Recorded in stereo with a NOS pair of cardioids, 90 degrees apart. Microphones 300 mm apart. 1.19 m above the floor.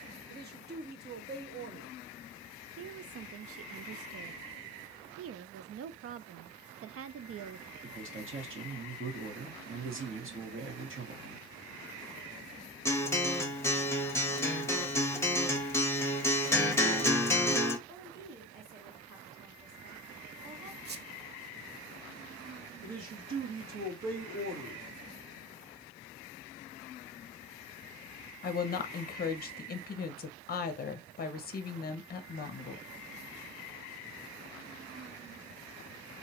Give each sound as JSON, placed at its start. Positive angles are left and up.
{"t": 0.3, "sound": "a man speaking", "azimuth_deg": -35, "distance_m": 1.1}
{"t": 2.8, "sound": "a woman speaking", "azimuth_deg": -50, "distance_m": 0.6}
{"t": 7.8, "sound": "a man speaking", "azimuth_deg": -45, "distance_m": 1.7}
{"t": 12.8, "sound": "a guitar", "azimuth_deg": 10, "distance_m": 0.9}
{"t": 17.9, "sound": "a woman speaking", "azimuth_deg": -70, "distance_m": 3.0}
{"t": 20.9, "sound": "a squeak", "azimuth_deg": -35, "distance_m": 0.6}
{"t": 22.8, "sound": "a man speaking", "azimuth_deg": -60, "distance_m": 1.9}
{"t": 28.4, "sound": "a woman speaking", "azimuth_deg": 30, "distance_m": 0.7}